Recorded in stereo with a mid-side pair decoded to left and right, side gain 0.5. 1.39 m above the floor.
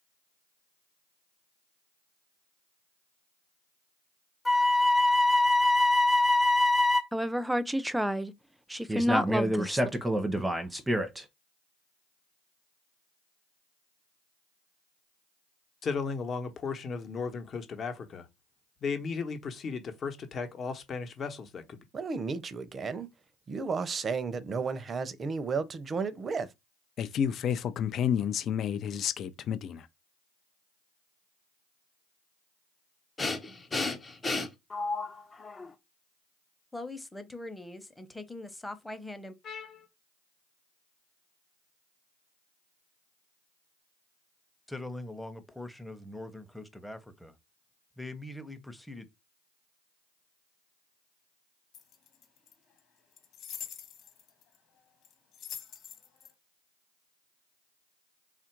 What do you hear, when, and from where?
4.5 s a flute: 5° left, 0.8 m
7.1 s a woman speaking: 5° right, 0.5 m
8.9 s a man speaking: 15° right, 0.7 m
15.8 s a man speaking: 45° left, 0.9 m
21.9 s a man speaking: 35° right, 0.6 m
27.0 s a man speaking: 55° left, 0.5 m
33.2 s breathing: 20° left, 1.0 m
34.7 s a sliding door: 25° left, 0.6 m
36.7 s a woman speaking: 10° left, 0.9 m
39.4 s a trumpet: 60° left, 1.1 m
44.7 s a man speaking: 5° left, 0.8 m
51.7 s keys jangling: 65° left, 1.2 m